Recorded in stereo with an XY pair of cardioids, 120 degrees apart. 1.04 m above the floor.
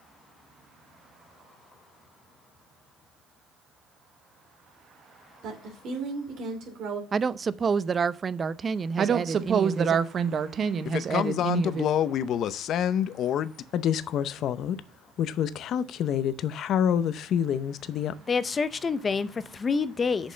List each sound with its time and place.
5.4 s a woman speaking: 65° right, 2.5 m
7.1 s a woman speaking: 30° right, 0.6 m
9.0 s a woman speaking: 40° right, 1.0 m
10.8 s a man speaking: 60° left, 0.6 m
13.7 s a woman speaking: 60° left, 0.7 m
18.3 s a woman speaking: 35° left, 0.6 m